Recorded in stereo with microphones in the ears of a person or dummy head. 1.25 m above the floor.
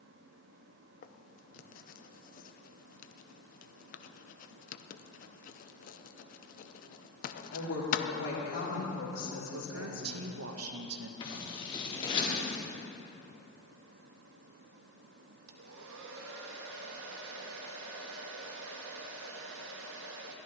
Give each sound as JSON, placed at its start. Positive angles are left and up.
{"t": 1.0, "sound": "writing", "side_deg": 45, "distance_m": 0.6}
{"t": 7.5, "sound": "a woman speaking", "side_deg": 85, "distance_m": 3.5}
{"t": 9.5, "sound": "a woman speaking", "side_deg": -80, "distance_m": 1.2}
{"t": 11.2, "sound": "scissors", "side_deg": 25, "distance_m": 2.0}
{"t": 15.5, "sound": "a hair dryer", "side_deg": -70, "distance_m": 1.0}